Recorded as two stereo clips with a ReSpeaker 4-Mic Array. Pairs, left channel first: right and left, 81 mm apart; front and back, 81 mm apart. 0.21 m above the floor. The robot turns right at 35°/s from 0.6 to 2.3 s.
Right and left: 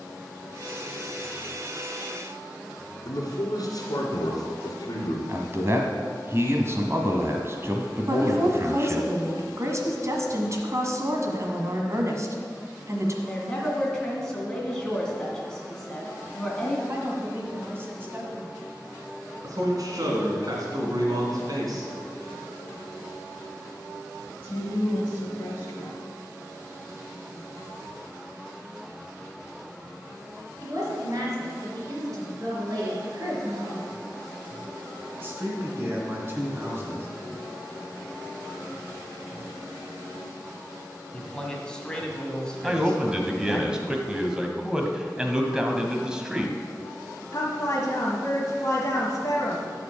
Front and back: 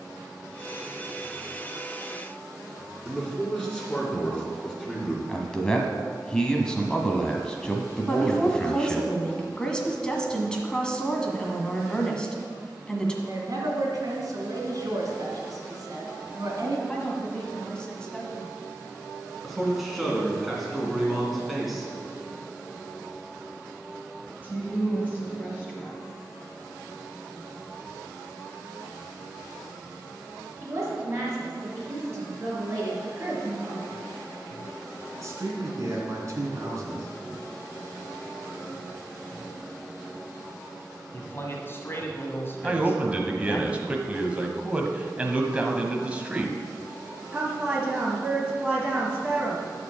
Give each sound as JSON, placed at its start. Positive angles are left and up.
{"t": 3.0, "sound": "a man speaking", "azimuth_deg": -75, "distance_m": 2.5}
{"t": 5.3, "sound": "a man speaking", "azimuth_deg": 75, "distance_m": 1.2}
{"t": 8.0, "sound": "a woman speaking", "azimuth_deg": 75, "distance_m": 1.5}
{"t": 13.2, "sound": "a woman speaking", "azimuth_deg": -170, "distance_m": 2.0}
{"t": 16.9, "sound": "a woman speaking", "azimuth_deg": 70, "distance_m": 1.7}
{"t": 19.4, "sound": "a man speaking", "azimuth_deg": 95, "distance_m": 2.5}
{"t": 24.4, "sound": "a woman speaking", "azimuth_deg": -45, "distance_m": 1.9}
{"t": 30.6, "sound": "a woman speaking", "azimuth_deg": 130, "distance_m": 4.0}
{"t": 35.2, "sound": "a man speaking", "azimuth_deg": 145, "distance_m": 2.0}
{"t": 41.1, "sound": "a man speaking", "azimuth_deg": -20, "distance_m": 1.4}
{"t": 42.6, "sound": "a man speaking", "azimuth_deg": 145, "distance_m": 1.0}
{"t": 47.3, "sound": "a woman speaking", "azimuth_deg": -105, "distance_m": 1.6}